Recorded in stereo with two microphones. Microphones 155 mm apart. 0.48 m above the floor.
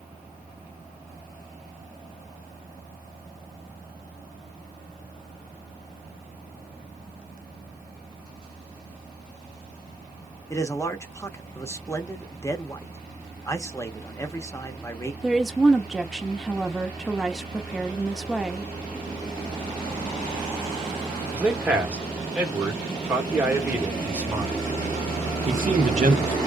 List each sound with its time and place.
10.5 s a man speaking: 20° left (ahead or behind), 0.8 m
15.2 s a woman speaking: centre (ahead or behind), 1.0 m
21.3 s a man speaking: 10° right (ahead or behind), 1.2 m
25.5 s a man speaking: 50° right (ahead or behind), 1.1 m